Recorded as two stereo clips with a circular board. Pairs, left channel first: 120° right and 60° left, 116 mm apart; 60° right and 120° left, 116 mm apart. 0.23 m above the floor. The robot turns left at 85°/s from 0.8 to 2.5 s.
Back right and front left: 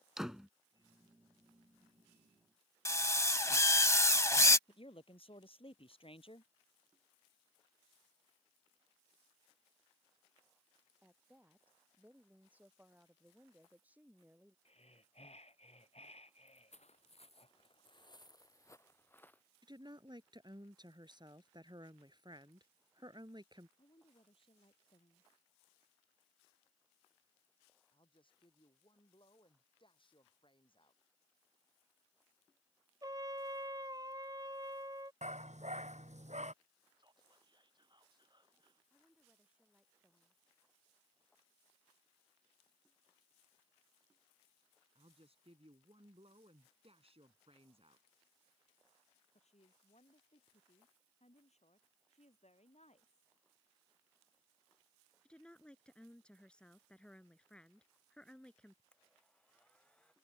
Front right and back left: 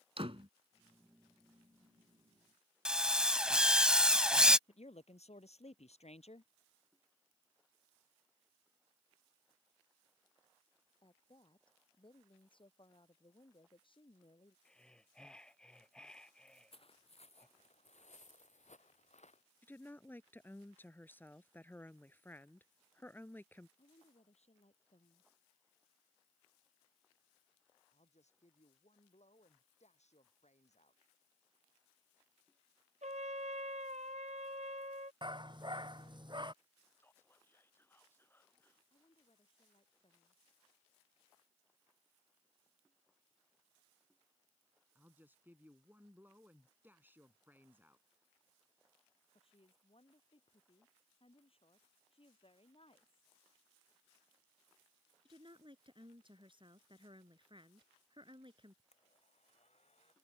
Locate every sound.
0.2 s a door slam: 145° left
2.9 s a drill: 160° right
4.7 s a man speaking: 80° right
11.0 s a woman speaking: 15° right
14.7 s breathing: 145° right
16.5 s footsteps: 105° right; by 19.4 s 45° right
19.6 s a woman speaking: 10° left
23.8 s a woman speaking: 80° right
27.9 s a man speaking: 75° right
33.0 s a trumpet: 115° left
35.2 s a dog barking: 70° left
37.0 s whispering: 10° left
38.9 s a woman speaking: 20° right
45.0 s a man speaking: 50° left
49.4 s a woman speaking: 95° right
55.2 s a woman speaking: 160° left
58.9 s a blender: 40° right